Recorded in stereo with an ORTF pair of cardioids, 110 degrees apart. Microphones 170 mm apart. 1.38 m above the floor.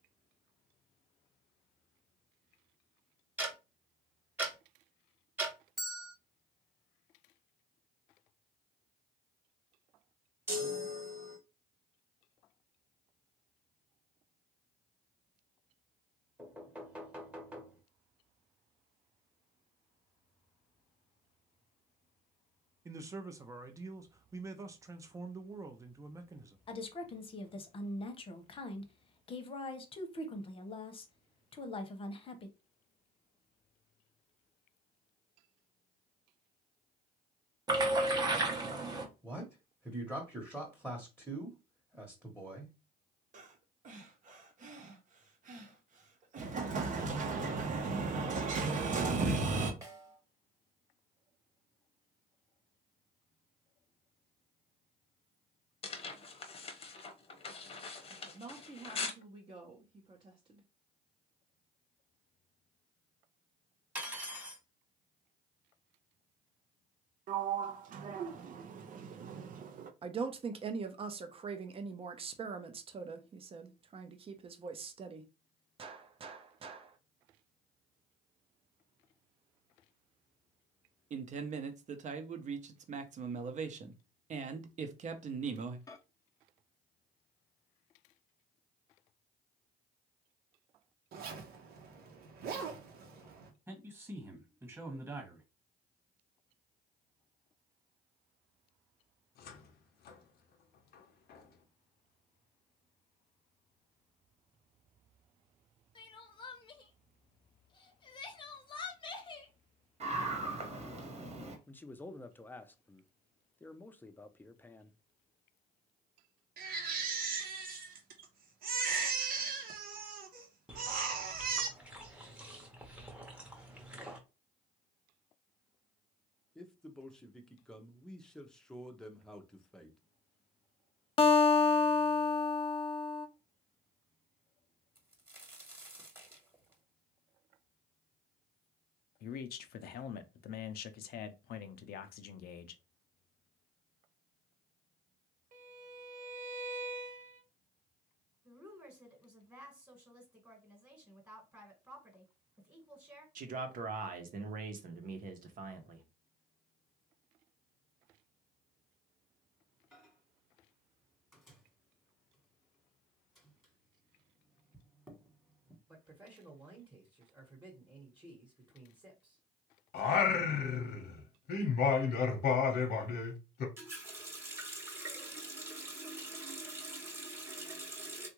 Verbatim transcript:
In the service of our ideals, we may thus transform the world into a mechanism. A discrepancy of this unnatural kind gave rise too frequently, alas, to a life of unhappiness. What? Have you dropped your shot flask too? Asked the boy. Not be happy till we go, he protested. I don't think any of us are craving any more experiments, Toda, he said, trying to keep his voice steady. In ten minutes, the tide would reach its maximum elevation, and if Captain Nemo... Can't you see him and show him the diary? They don't love me. They don't love me. When she was old enough to ask them, they were mostly about Peter Pan. If the Bolsheviki come, we shall show them how to fight. He reached for the helmet, but the man shook his head, pointing to the oxygen gauge. The rumor said it was a vast socialistic organization without private property, with equal share... She dropped her eyes, then raised them to meet his defiantly. But professional wine tasters are forbidden any cheese between sips. Arr! Ein meiner Badewanne.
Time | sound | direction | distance
3.4 | ticking | 10° right | 1.4 m
5.8 | a bell | straight ahead | 1.1 m
10.5 | a chime | 15° right | 1.3 m
16.4 | knocking | 5° right | 1.0 m
22.9 | a man speaking | 20° right | 0.6 m
26.7 | a woman speaking | 30° left | 0.9 m
37.7 | a splash | 25° right | 0.8 m
39.2 | a man speaking | 5° right | 1.1 m
43.3 | breathing | 50° right | 1.0 m
46.4 | an explosion | 50° right | 0.9 m
49.8 | a snare drum | 20° right | 1.4 m
55.8 | tearing paper | 35° left | 0.9 m
58.1 | a woman speaking | 25° right | 0.8 m
64.0 | cutlery clinking | 10° right | 1.4 m
67.3 | a sliding door | 55° right | 0.5 m
70.0 | a woman speaking | 35° right | 0.7 m
75.8 | a gunshot | 35° right | 0.5 m
81.1 | a man speaking | 45° right | 0.8 m
85.9 | a microwave | 20° left | 0.5 m
91.1 | a zipper | 65° right | 1.0 m
93.7 | a man speaking | 15° right | 1.5 m
99.3 | a cupboard door | 65° left | 0.7 m
106.0 | crying | 30° left | 0.8 m
110.0 | a scream | 40° right | 1.2 m
111.7 | a man speaking | 10° left | 0.5 m
116.6 | a baby crying | 60° right | 1.0 m
120.7 | chewing | 5° right | 0.9 m
126.5 | a man speaking | 5° left | 0.7 m
131.2 | a guitar | 30° left | 0.5 m
134.9 | a crack | 15° right | 1.3 m
139.2 | a man speaking | 65° left | 0.5 m
145.5 | a violin | 55° right | 1.2 m
148.4 | a woman speaking | 10° right | 1.4 m
153.3 | a man speaking | 55° right | 1.0 m
159.9 | a microwave | straight ahead | 1.2 m
165.9 | a man speaking | 10° right | 1.2 m
169.9 | singing | 70° left | 0.9 m
173.8 | a running tap | 15° right | 1.0 m